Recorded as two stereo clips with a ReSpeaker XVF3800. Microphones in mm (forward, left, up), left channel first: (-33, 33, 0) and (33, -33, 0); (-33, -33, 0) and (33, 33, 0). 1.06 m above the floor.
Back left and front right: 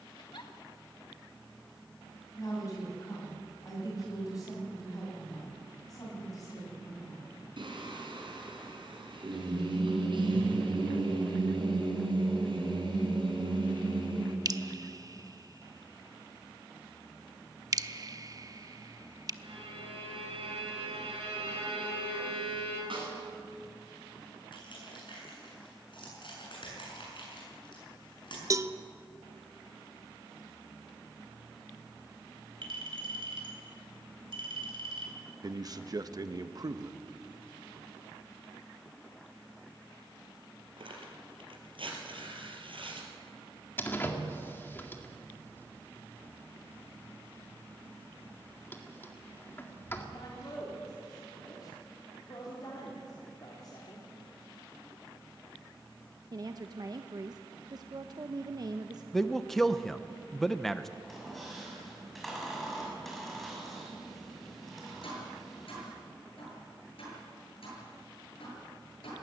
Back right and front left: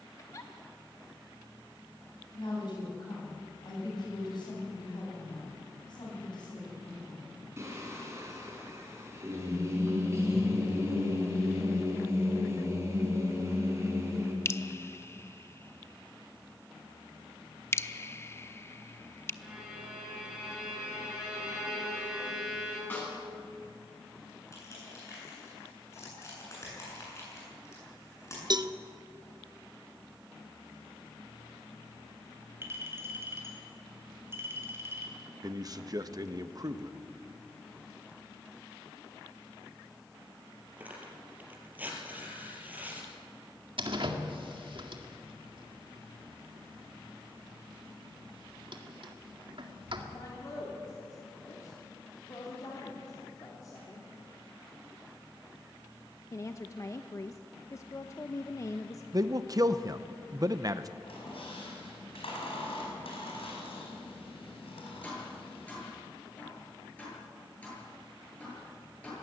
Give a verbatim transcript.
Now that you have come, I think you will do something to help me out. Something to save the people. Can you suggest any improvement? In answer to my inquiries, this girl told me the name of this... They will kill him, but it matters.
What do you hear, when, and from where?
0.2 s a giggle: 170° left, 1.6 m
2.3 s a woman speaking: 175° right, 9.5 m
7.6 s singing: 15° right, 5 m
14.4 s dripping: 80° right, 0.7 m
19.4 s a violin: 40° right, 6.5 m
22.9 s a snare drum: 70° right, 9 m
24.5 s crushing: 165° left, 8.5 m
28.5 s a cowbell: 10° left, 0.6 m
32.6 s a clink: 20° right, 4 m
35.4 s a man speaking: straight ahead, 1.0 m
40.8 s tearing paper: 30° right, 4 m
43.8 s a door slam: 70° left, 1.9 m
50.1 s a man speaking: 175° left, 3 m
56.3 s a woman speaking: 85° right, 0.7 m
59.1 s a man speaking: 50° left, 0.6 m
61.0 s a squeak: 135° right, 5.5 m
65.0 s tapping: 150° left, 10 m